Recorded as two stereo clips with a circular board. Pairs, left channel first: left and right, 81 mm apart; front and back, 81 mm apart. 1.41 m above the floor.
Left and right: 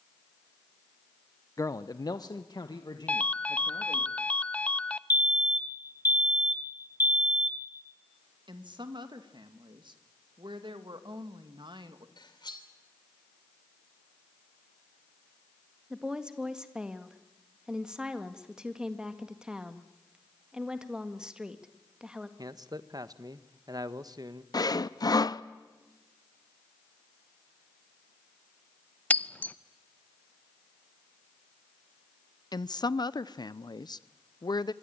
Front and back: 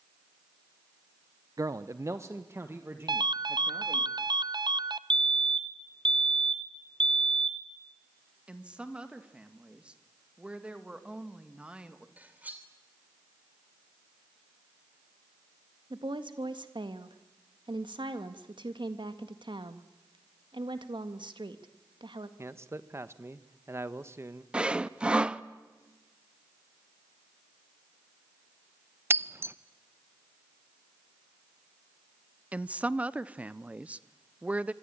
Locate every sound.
1.6 s a man speaking: 140° left, 0.6 m; by 4.1 s 115° left, 2.5 m
3.1 s a ringtone: 165° left, 0.6 m
5.1 s a fire alarm: 75° left, 1.4 m
8.5 s a woman speaking: 105° right, 2.0 m
12.2 s cutlery clinking: 110° left, 3 m
15.9 s a woman speaking: 170° right, 1.8 m
22.4 s a man speaking: 125° right, 1.1 m
24.5 s sawing: 105° left, 0.7 m
29.1 s breaking glass: 145° left, 0.6 m
32.5 s a woman speaking: 110° left, 0.8 m